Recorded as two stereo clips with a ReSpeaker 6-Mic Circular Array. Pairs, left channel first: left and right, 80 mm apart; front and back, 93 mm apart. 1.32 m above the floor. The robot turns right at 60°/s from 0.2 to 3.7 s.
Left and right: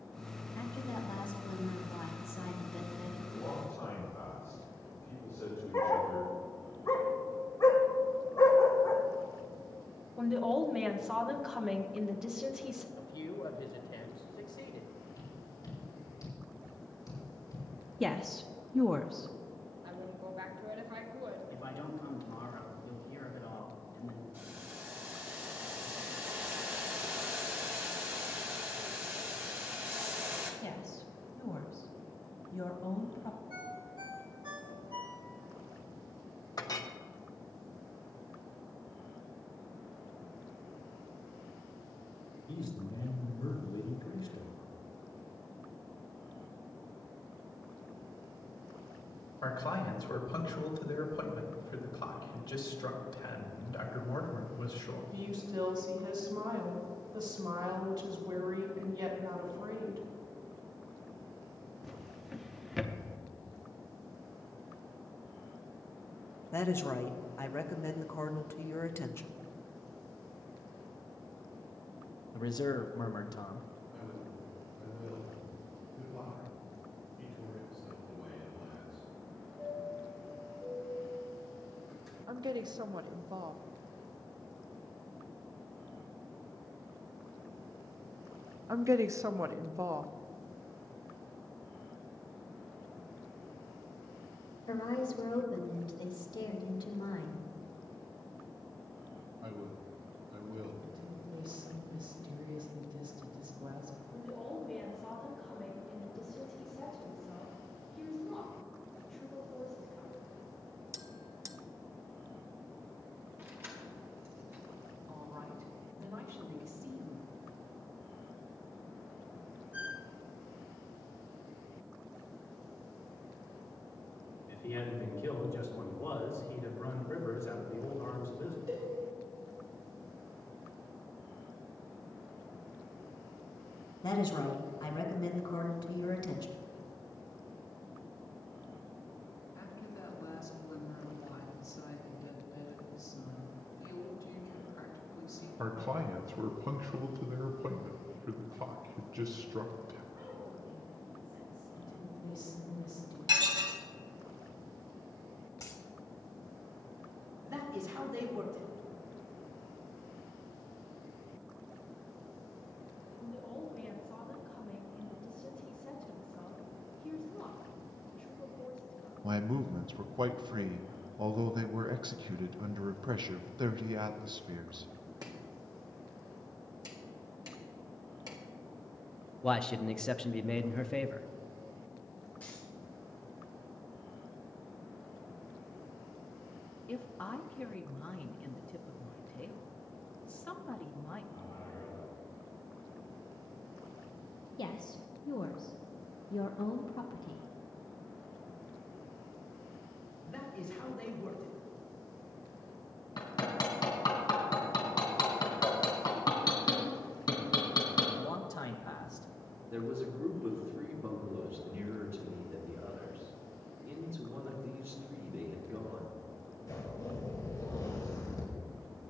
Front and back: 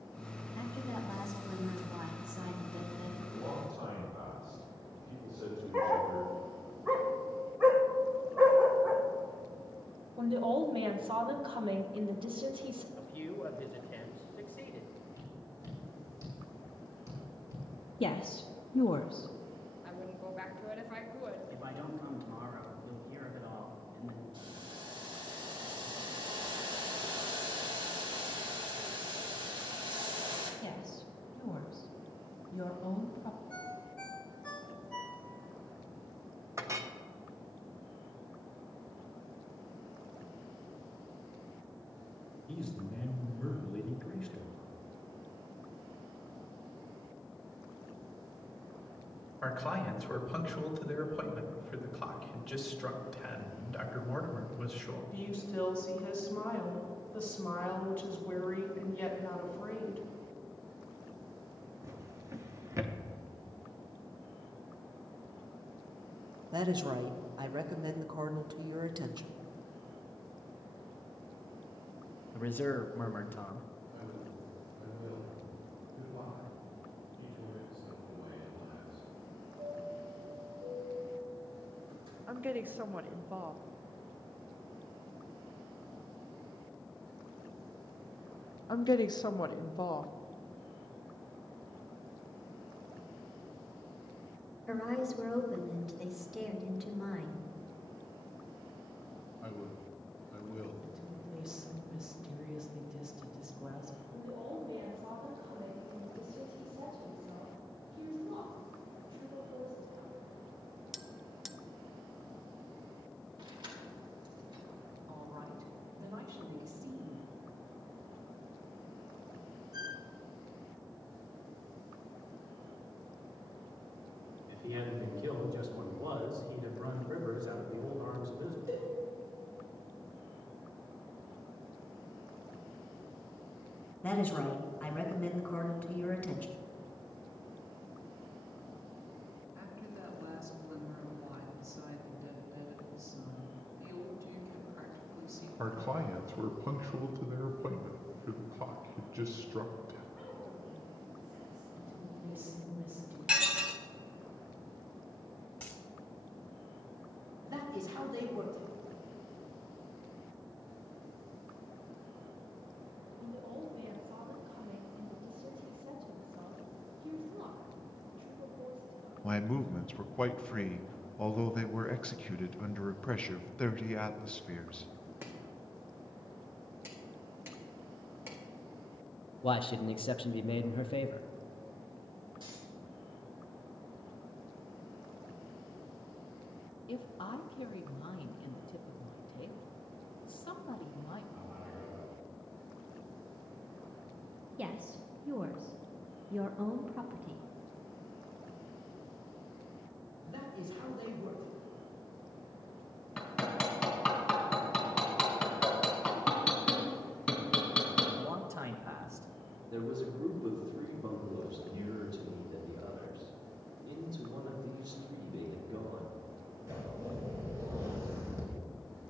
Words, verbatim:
After that last glimmer of light, Simon vented. A long time passed. People said to each other. When the old man saw them coming in the distance, he said, a few of his attempts succeeded. Yes, yours. I wouldn't go back to it if I could. If I don't come tomorrow, you'll hear of it all. And then... Yes, yours. Your own property. He's the man who murdered Lady Greystone. Our clients were punctual to their appointment, for the clock had just struck ten, and Doctor Mortimer was sure. You still see his smile, the smile which is weary and yet not afraid. That is right. I recommend the Cardinal to your attention. A reserve, murmured Tom. I will. I will. Goodbye. He tore himself away at last. I'm getting somewhat involved. I'm getting somewhat involved. Her eyes were open and they stared into mine. I will. I will. It was so mysteriously distant, this glass. When the old man saw them coming in the distance, he said to himself, here's luck. A troop of horses coming. All right. Then I shall make a scene. If he hadn't been killed just when he was, he'd have run Rivers out of the old arms business. That is right. I recommend the Cardinal to your attention. After that last glimmer of light beside the deathbed of his son, the old Duke had practically seen... Our clients were punctual to their appointment, for the clock had just struck ten. That is how they worked it. When the old man saw them coming in the distance, he said to himself, here's luck. A troop of horses coming. My movements were quite free, although they were executed under a pressure of thirty atmospheres. Why should an exception be made in her favor? If I carried mine in the tip of my tail, somebody might... Yes, yours. Your own property. That is how they worked it. A long time passed. There was a group of three bungalows nearer to me than the others. Into one of these three they had gone.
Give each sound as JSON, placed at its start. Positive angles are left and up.
{"t": 0.6, "sound": "a woman speaking", "azimuth_deg": 40, "distance_m": 2.0}
{"t": 3.3, "sound": "a man speaking", "azimuth_deg": 115, "distance_m": 4.0}
{"t": 5.7, "sound": "a dog barking", "azimuth_deg": 110, "distance_m": 1.6}
{"t": 10.2, "sound": "a woman speaking", "azimuth_deg": -170, "distance_m": 1.3}
{"t": 13.0, "sound": "a man speaking", "azimuth_deg": 70, "distance_m": 1.4}
{"t": 15.2, "sound": "tapping", "azimuth_deg": 125, "distance_m": 5.0}
{"t": 18.0, "sound": "a woman speaking", "azimuth_deg": -5, "distance_m": 0.6}
{"t": 19.8, "sound": "a woman speaking", "azimuth_deg": -95, "distance_m": 1.5}
{"t": 21.5, "sound": "a man speaking", "azimuth_deg": 125, "distance_m": 2.0}
{"t": 24.3, "sound": "boiling", "azimuth_deg": -150, "distance_m": 1.8}
{"t": 30.6, "sound": "a woman speaking", "azimuth_deg": 50, "distance_m": 1.2}
{"t": 33.5, "sound": "a ringtone", "azimuth_deg": -80, "distance_m": 1.7}
{"t": 36.6, "sound": "a clink", "azimuth_deg": 125, "distance_m": 0.9}
{"t": 42.5, "sound": "a man speaking", "azimuth_deg": 85, "distance_m": 3.5}
{"t": 49.4, "sound": "a man speaking", "azimuth_deg": 90, "distance_m": 2.5}
{"t": 55.1, "sound": "a woman speaking", "azimuth_deg": -70, "distance_m": 3.0}
{"t": 61.8, "sound": "a drawer", "azimuth_deg": -175, "distance_m": 0.8}
{"t": 66.5, "sound": "a woman speaking", "azimuth_deg": 145, "distance_m": 0.9}
{"t": 72.3, "sound": "a man speaking", "azimuth_deg": 65, "distance_m": 0.6}
{"t": 73.9, "sound": "a man speaking", "azimuth_deg": -165, "distance_m": 5.0}
{"t": 79.6, "sound": "a chime", "azimuth_deg": -175, "distance_m": 5.0}
{"t": 82.3, "sound": "a woman speaking", "azimuth_deg": -110, "distance_m": 0.5}
{"t": 88.7, "sound": "a woman speaking", "azimuth_deg": -40, "distance_m": 0.6}
{"t": 94.7, "sound": "a woman speaking", "azimuth_deg": 90, "distance_m": 2.0}
{"t": 99.4, "sound": "a man speaking", "azimuth_deg": -75, "distance_m": 0.8}
{"t": 100.8, "sound": "a woman speaking", "azimuth_deg": -100, "distance_m": 1.9}
{"t": 104.1, "sound": "a woman speaking", "azimuth_deg": 175, "distance_m": 4.0}
{"t": 110.9, "sound": "a bell", "azimuth_deg": -95, "distance_m": 0.6}
{"t": 113.4, "sound": "keys jangling", "azimuth_deg": -145, "distance_m": 2.0}
{"t": 115.1, "sound": "a woman speaking", "azimuth_deg": -135, "distance_m": 2.5}
{"t": 119.7, "sound": "a squeak", "azimuth_deg": -155, "distance_m": 0.6}
{"t": 124.5, "sound": "a man speaking", "azimuth_deg": 140, "distance_m": 2.5}
{"t": 128.7, "sound": "a cowbell", "azimuth_deg": -125, "distance_m": 5.5}
{"t": 134.0, "sound": "a woman speaking", "azimuth_deg": 70, "distance_m": 2.0}
{"t": 139.6, "sound": "a woman speaking", "azimuth_deg": 125, "distance_m": 3.5}
{"t": 145.6, "sound": "a man speaking", "azimuth_deg": -125, "distance_m": 0.8}
{"t": 150.1, "sound": "a woman speaking", "azimuth_deg": -100, "distance_m": 4.5}
{"t": 151.8, "sound": "a woman speaking", "azimuth_deg": 115, "distance_m": 2.5}
{"t": 153.3, "sound": "dishes clattering", "azimuth_deg": -105, "distance_m": 1.2}
{"t": 155.6, "sound": "a dropped coin", "azimuth_deg": 70, "distance_m": 1.8}
{"t": 157.4, "sound": "a man speaking", "azimuth_deg": -135, "distance_m": 3.0}
{"t": 163.2, "sound": "a woman speaking", "azimuth_deg": 165, "distance_m": 1.3}
{"t": 169.2, "sound": "a man speaking", "azimuth_deg": -80, "distance_m": 0.7}
{"t": 175.2, "sound": "chopping", "azimuth_deg": -115, "distance_m": 1.9}
{"t": 179.4, "sound": "a man speaking", "azimuth_deg": 10, "distance_m": 0.5}
{"t": 182.4, "sound": "a dropped coin", "azimuth_deg": 160, "distance_m": 5.5}
{"t": 186.9, "sound": "a woman speaking", "azimuth_deg": 20, "distance_m": 0.6}
{"t": 191.3, "sound": "a man speaking", "azimuth_deg": 105, "distance_m": 3.5}
{"t": 194.6, "sound": "a woman speaking", "azimuth_deg": 110, "distance_m": 0.6}
{"t": 200.2, "sound": "a man speaking", "azimuth_deg": 165, "distance_m": 5.0}
{"t": 203.2, "sound": "hammering", "azimuth_deg": 85, "distance_m": 3.0}
{"t": 208.2, "sound": "a man speaking", "azimuth_deg": 120, "distance_m": 1.4}
{"t": 209.7, "sound": "a man speaking", "azimuth_deg": -145, "distance_m": 3.0}
{"t": 216.7, "sound": "a zipper", "azimuth_deg": 125, "distance_m": 4.0}